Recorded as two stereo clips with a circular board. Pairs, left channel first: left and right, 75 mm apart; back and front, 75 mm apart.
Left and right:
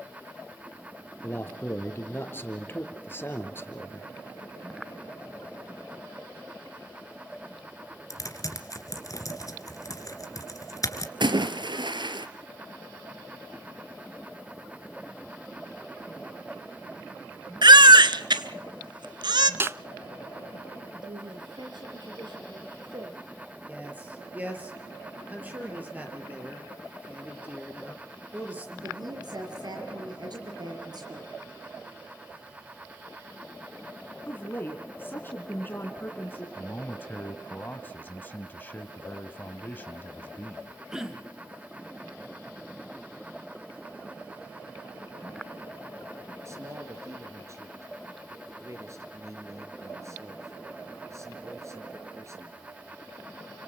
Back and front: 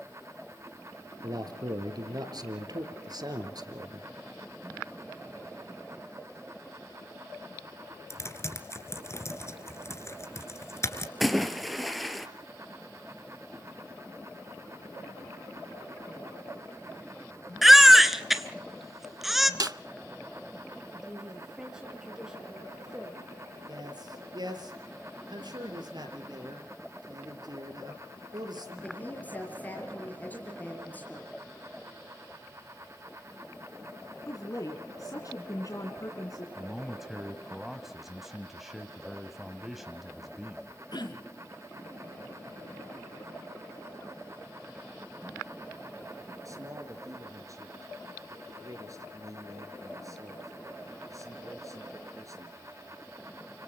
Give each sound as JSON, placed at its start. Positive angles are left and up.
{"t": 1.2, "sound": "a man speaking", "azimuth_deg": 30, "distance_m": 3.5}
{"t": 8.1, "sound": "typing on a keyboard", "azimuth_deg": 130, "distance_m": 1.8}
{"t": 11.2, "sound": "a splash", "azimuth_deg": -90, "distance_m": 1.7}
{"t": 17.6, "sound": "a baby crying", "azimuth_deg": -90, "distance_m": 1.1}
{"t": 19.6, "sound": "a snare drum", "azimuth_deg": -35, "distance_m": 0.5}
{"t": 20.9, "sound": "a woman speaking", "azimuth_deg": -80, "distance_m": 4.5}
{"t": 23.7, "sound": "a man speaking", "azimuth_deg": -25, "distance_m": 4.5}
{"t": 28.8, "sound": "a woman speaking", "azimuth_deg": -115, "distance_m": 5.0}
{"t": 34.3, "sound": "a woman speaking", "azimuth_deg": 150, "distance_m": 3.0}
{"t": 36.6, "sound": "a man speaking", "azimuth_deg": 85, "distance_m": 1.1}
{"t": 40.9, "sound": "throat clearing", "azimuth_deg": -170, "distance_m": 2.5}
{"t": 46.5, "sound": "a man speaking", "azimuth_deg": -45, "distance_m": 4.0}